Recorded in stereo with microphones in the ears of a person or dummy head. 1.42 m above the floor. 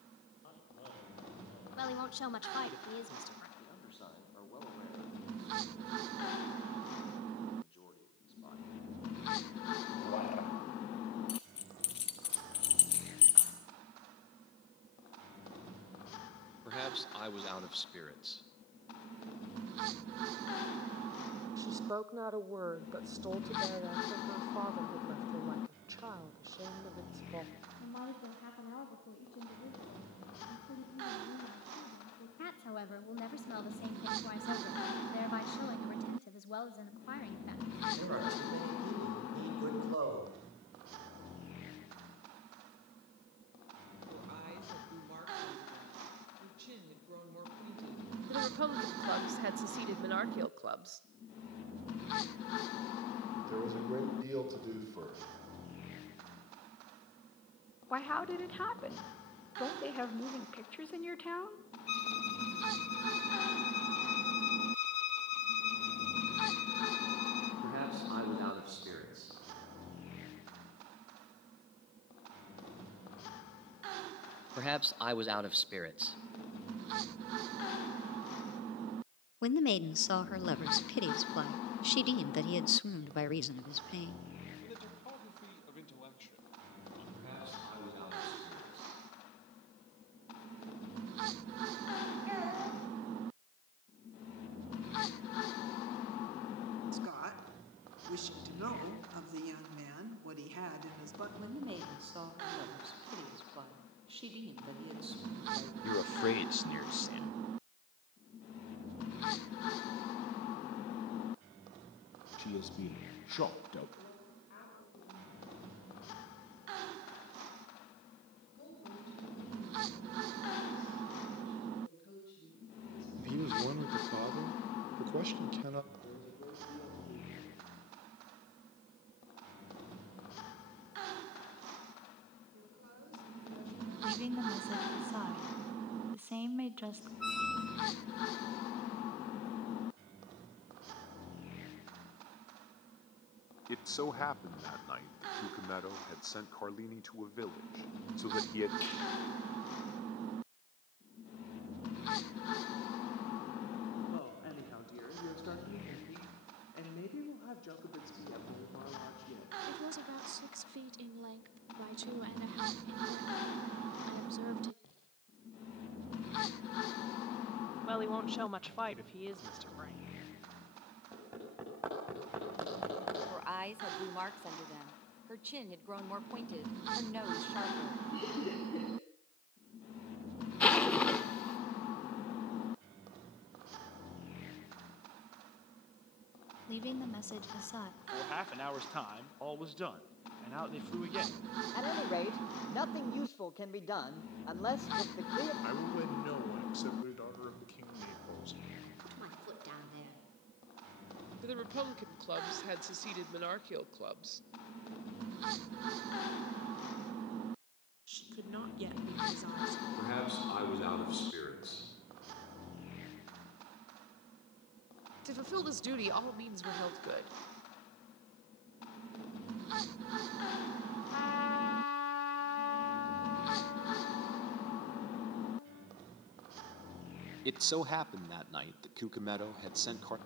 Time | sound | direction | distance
0.4 | a man speaking | 45° left (ahead or behind) | 6.5 m
1.8 | a woman speaking | 80° left | 1.3 m
3.6 | a man speaking | 30° left (ahead or behind) | 3 m
9.9 | a man speaking | 45° left (ahead or behind) | 3 m
11.3 | keys jangling | 30° left (ahead or behind) | 1.1 m
16.6 | a man speaking | centre (ahead or behind) | 1.5 m
21.6 | a woman speaking | 20° right (ahead or behind) | 0.9 m
27.8 | a woman speaking | 65° left (ahead or behind) | 3 m
32.4 | a woman speaking | 50° left (ahead or behind) | 1.2 m
38.0 | a man speaking | 75° right (ahead or behind) | 6.5 m
44.1 | a woman speaking | 55° right (ahead or behind) | 2 m
48.3 | a woman speaking | 60° right (ahead or behind) | 0.9 m
53.4 | a man speaking | 20° right (ahead or behind) | 4.5 m
57.9 | a woman speaking | 10° left (ahead or behind) | 1.3 m
61.9 | a violin | 40° left (ahead or behind) | 1.6 m
67.6 | a man speaking | 70° right (ahead or behind) | 2.5 m
74.5 | a man speaking | 10° right (ahead or behind) | 0.7 m
79.4 | a woman speaking | 65° left (ahead or behind) | 0.8 m
84.6 | a man speaking | 40° left (ahead or behind) | 2.5 m
87.1 | a man speaking | 35° right (ahead or behind) | 10 m
92.3 | a child speaking | 15° right (ahead or behind) | 5.5 m
96.9 | a woman speaking | 75° right (ahead or behind) | 3.5 m
101.4 | a woman speaking | 30° right (ahead or behind) | 3 m
105.8 | a man speaking | 65° left (ahead or behind) | 0.7 m
112.4 | a man speaking | 75° left (ahead or behind) | 1.0 m
114.0 | a woman speaking | 55° left (ahead or behind) | 6 m
118.5 | a woman speaking | 60° left (ahead or behind) | 7.5 m
123.2 | a man speaking | 50° right (ahead or behind) | 1.5 m
125.9 | a man speaking | 45° left (ahead or behind) | 4.5 m
132.5 | a woman speaking | 80° right | 6.5 m
134.0 | a woman speaking | 10° right (ahead or behind) | 1.4 m
137.2 | a squeak | centre (ahead or behind) | 0.6 m
143.7 | a man speaking | 20° left (ahead or behind) | 0.5 m
148.8 | a gunshot | 15° left (ahead or behind) | 6.5 m
154.1 | a woman speaking | 75° left (ahead or behind) | 3 m
159.7 | a woman speaking | 70° right (ahead or behind) | 0.9 m
164.8 | footsteps | 75° left (ahead or behind) | 8 m
167.9 | a woman speaking | 5° left (ahead or behind) | 0.5 m
171.1 | hammering | 15° right (ahead or behind) | 8 m
173.3 | a woman speaking | 10° right (ahead or behind) | 0.7 m
178.1 | laughter | 25° left (ahead or behind) | 4.5 m
180.6 | a zipper | 10° left (ahead or behind) | 1.5 m
186.7 | a woman speaking | 15° left (ahead or behind) | 1.5 m
188.0 | a man speaking | 5° right (ahead or behind) | 0.9 m
191.7 | a man speaking | 20° left (ahead or behind) | 0.7 m
195.6 | a man speaking | 65° left (ahead or behind) | 2.0 m
198.8 | a woman speaking | 70° right (ahead or behind) | 5 m
201.4 | a woman speaking | 45° right (ahead or behind) | 0.5 m
208.1 | a woman speaking | 65° right (ahead or behind) | 1.9 m
210.0 | a man speaking | 60° left (ahead or behind) | 5.5 m
215.2 | a woman speaking | 75° right (ahead or behind) | 1.0 m
221.1 | a trumpet | 75° left (ahead or behind) | 3.5 m
227.4 | a man speaking | 25° right (ahead or behind) | 0.7 m